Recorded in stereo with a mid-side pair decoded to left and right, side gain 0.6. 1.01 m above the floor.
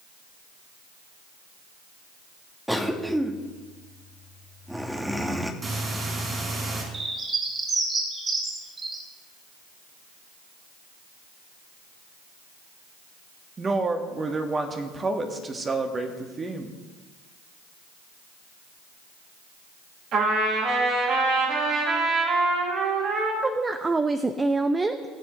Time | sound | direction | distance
2.7 | a cough | 5° right | 1.5 m
5.6 | breathing | 25° right | 5 m
6.9 | a bird | 25° right | 5.5 m
13.6 | a woman speaking | 25° right | 1.7 m
20.1 | a trumpet | 60° right | 6 m
23.4 | a woman speaking | 20° right | 0.6 m